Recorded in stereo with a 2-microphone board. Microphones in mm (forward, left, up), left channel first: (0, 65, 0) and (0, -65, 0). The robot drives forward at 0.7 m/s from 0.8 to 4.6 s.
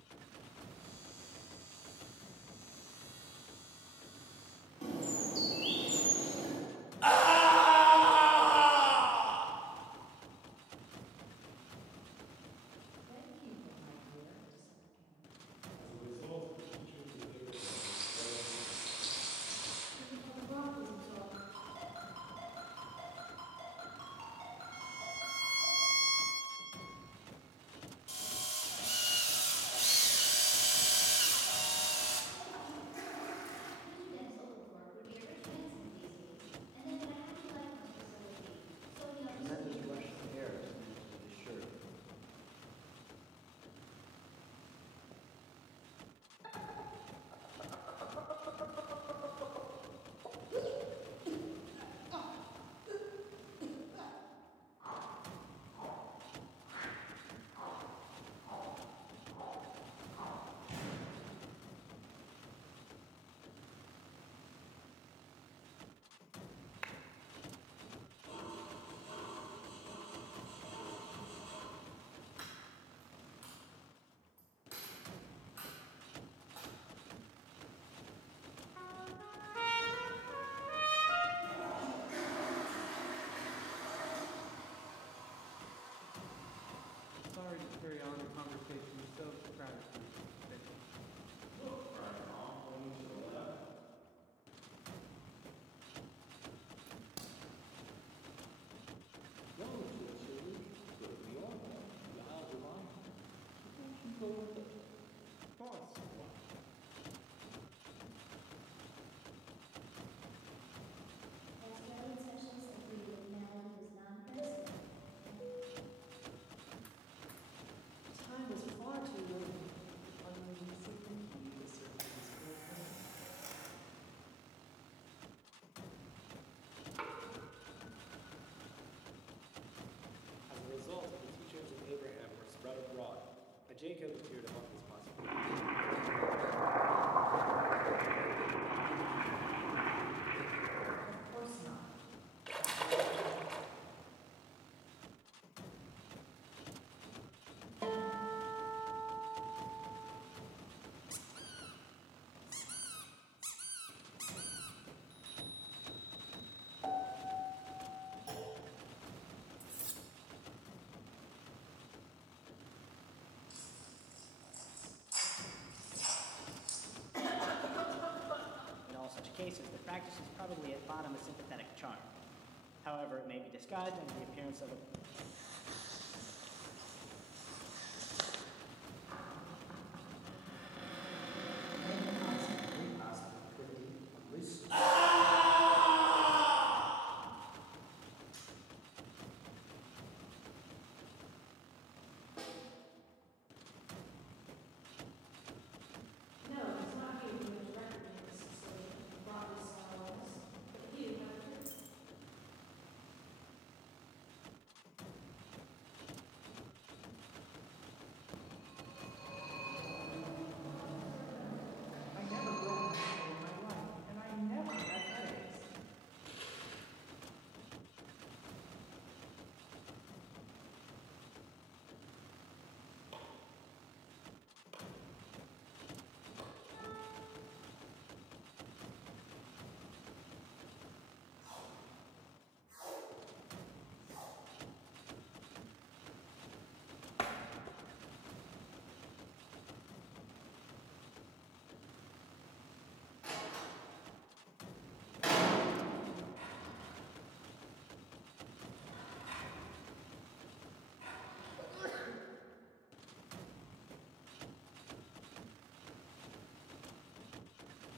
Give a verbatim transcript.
Sorry to carry on the conversation so surprising. Look, right now, only to the left. Go to the chili, but we all know you're out of line. Suppose you go with the boss one. As Melon Sessions agreed that Melon was non-present. Time was far too long. Unreleasing thinking to serve his girlfriend. As a result, the teachings of Abraham were spread abroad, and Jacob appeared among his possibilities. Of course not. Cases, the practice is probably at bottom a sympathetic charm. However, it may be disguised under the appearance of a...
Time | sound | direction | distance
4.8 | a bird | 70° left (ahead or behind) | 1.8 m
7.0 | a scream | 10° left (ahead or behind) | 1.3 m
13.1 | a woman speaking | 75° right (ahead or behind) | 2.5 m
15.8 | a man speaking | 65° left (ahead or behind) | 3.5 m
17.5 | frying | 5° right (ahead or behind) | 3 m
20.0 | a woman speaking | 60° right (ahead or behind) | 2.5 m
21.3 | a ringtone | 70° right (ahead or behind) | 3.5 m
24.7 | a violin | 85° right | 1.3 m
28.1 | a drill | 60° left (ahead or behind) | 1.1 m
32.3 | a toilet flushing | 30° left (ahead or behind) | 1.3 m
33.9 | a woman speaking | 40° left (ahead or behind) | 3 m
39.2 | a man speaking | 10° right (ahead or behind) | 1.2 m
45.1 | footsteps | 55° right (ahead or behind) | 1.4 m
46.4 | laughter | 30° left (ahead or behind) | 0.9 m
50.5 | a shout | 45° right (ahead or behind) | 1.4 m
54.8 | a whoosh | 40° left (ahead or behind) | 1.9 m
60.7 | an explosion | 75° right (ahead or behind) | 2.5 m
66.8 | a clap | 10° left (ahead or behind) | 0.6 m
68.3 | dishes clattering | 65° left (ahead or behind) | 2.5 m
72.4 | a dropped coin | 15° right (ahead or behind) | 3 m
78.8 | a trumpet | 15° left (ahead or behind) | 1.0 m
81.4 | a toilet flushing | 10° left (ahead or behind) | 4 m
87.1 | a man speaking | 25° left (ahead or behind) | 0.6 m
91.5 | a man speaking | 45° left (ahead or behind) | 3.5 m
96.9 | a crack | 55° right (ahead or behind) | 1.1 m
99.5 | a man speaking | 55° left (ahead or behind) | 1.0 m
105.6 | a man speaking | 5° right (ahead or behind) | 0.7 m
111.6 | a woman speaking | 70° right (ahead or behind) | 3.5 m
114.4 | a chime | 10° left (ahead or behind) | 0.6 m
118.1 | a woman speaking | 45° left (ahead or behind) | 1.6 m
120.2 | a woman speaking | 30° left (ahead or behind) | 1.3 m
122.0 | a camera shutter | 25° right (ahead or behind) | 1.1 m
126.9 | knocking | 5° right (ahead or behind) | 0.5 m
130.5 | a man speaking | centre (ahead or behind) | 0.8 m
135.2 | boiling | 40° right (ahead or behind) | 1.2 m
141.1 | a woman speaking | 15° right (ahead or behind) | 2.5 m
142.5 | a splash | 5° left (ahead or behind) | 0.7 m
147.8 | a guitar | 20° right (ahead or behind) | 0.9 m
151.1 | a squeak | 35° left (ahead or behind) | 0.6 m
155.0 | a chime | 20° left (ahead or behind) | 0.9 m
156.8 | a piano | 15° left (ahead or behind) | 1.2 m
158.3 | a clunk | 30° right (ahead or behind) | 1.8 m
159.6 | cutlery clinking | 10° right (ahead or behind) | 0.7 m
163.5 | tearing paper | 50° left (ahead or behind) | 3 m
167.1 | a cough | 25° left (ahead or behind) | 1.3 m
168.9 | a man speaking | 5° right (ahead or behind) | 0.6 m
174.9 | breathing | 60° right (ahead or behind) | 0.5 m
179.1 | a cupboard door | 15° right (ahead or behind) | 1.1 m
181.8 | a man speaking | 25° left (ahead or behind) | 2 m
184.7 | a scream | 75° right (ahead or behind) | 3.5 m
188.3 | a camera shutter | 35° left (ahead or behind) | 2.5 m
192.4 | a snare drum | 5° left (ahead or behind) | 1.2 m
196.4 | a woman speaking | 70° left (ahead or behind) | 2 m
201.6 | a dropped coin | 45° left (ahead or behind) | 0.8 m
208.3 | a phone ringing | 35° left (ahead or behind) | 1.3 m
212.2 | a woman speaking | 25° left (ahead or behind) | 1.2 m
214.7 | a ringtone | 70° right (ahead or behind) | 1.9 m
216.1 | crushing | 50° left (ahead or behind) | 0.8 m
223.1 | chopping | 65° right (ahead or behind) | 1.7 m
226.7 | a piano | 80° left | 3.5 m
231.4 | tape being pulled | 35° right (ahead or behind) | 3 m
237.2 | a door slam | 55° left (ahead or behind) | 0.8 m
243.2 | a door slam | 10° left (ahead or behind) | 3.5 m
246.4 | a drawer | 75° left (ahead or behind) | 1.9 m
251.6 | a sneeze | 35° right (ahead or behind) | 1.2 m